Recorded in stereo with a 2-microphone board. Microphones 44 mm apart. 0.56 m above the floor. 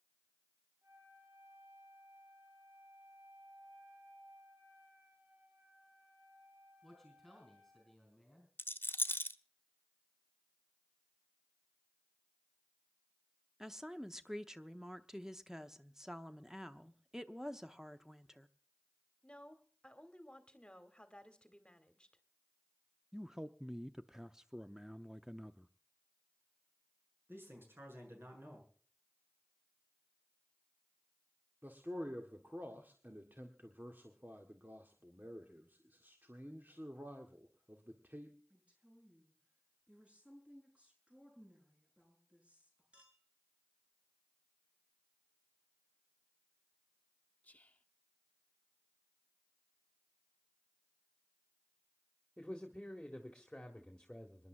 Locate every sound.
0.8 s a flute: 50° right (ahead or behind), 8 m
6.8 s a man speaking: centre (ahead or behind), 4.5 m
8.6 s a rattle: 55° left (ahead or behind), 0.8 m
13.6 s a woman speaking: 10° right (ahead or behind), 0.9 m
19.2 s a woman speaking: 20° left (ahead or behind), 1.8 m
23.1 s a man speaking: 15° right (ahead or behind), 0.6 m
27.3 s a man speaking: 60° right (ahead or behind), 7 m
31.6 s a man speaking: 50° right (ahead or behind), 1.7 m
38.5 s a woman speaking: 30° right (ahead or behind), 7 m
42.9 s a clink: 30° right (ahead or behind), 3.5 m
47.4 s whispering: 35° left (ahead or behind), 1.0 m
52.4 s a man speaking: 20° left (ahead or behind), 1.8 m